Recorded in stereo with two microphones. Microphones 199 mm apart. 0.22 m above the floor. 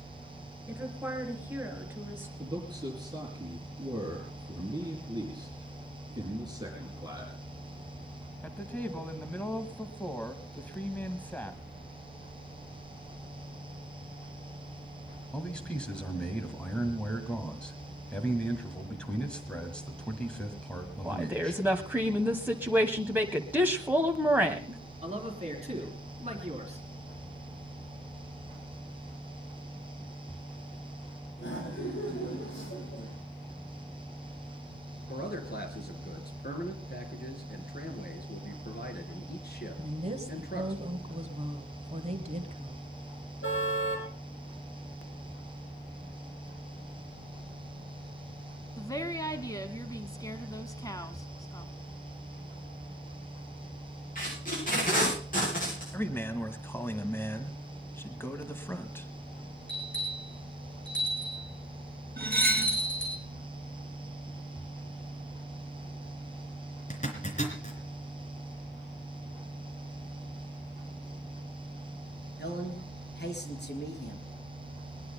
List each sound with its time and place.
0.7 s a woman speaking: 10° right (ahead or behind), 4 m
2.4 s a man speaking: 20° right (ahead or behind), 4.5 m
8.4 s a man speaking: 10° left (ahead or behind), 1.4 m
15.3 s a man speaking: 5° left (ahead or behind), 1.7 m
21.0 s a woman speaking: 10° right (ahead or behind), 1.0 m
25.0 s a man speaking: 35° right (ahead or behind), 3.5 m
31.4 s laughter: 60° left (ahead or behind), 9 m
35.1 s a man speaking: 55° left (ahead or behind), 3.5 m
39.8 s a woman speaking: 35° right (ahead or behind), 1.6 m
43.4 s a car horn: 80° left, 4 m
48.8 s a woman speaking: 15° left (ahead or behind), 1.5 m
54.1 s tape being pulled: 45° left (ahead or behind), 10 m
55.9 s a man speaking: 10° left (ahead or behind), 1.3 m
59.7 s a bell: 70° left (ahead or behind), 5 m
62.2 s cutlery clinking: 50° right (ahead or behind), 1.8 m
66.9 s a zipper: 35° left (ahead or behind), 3.5 m
72.4 s a man speaking: 60° left (ahead or behind), 3.5 m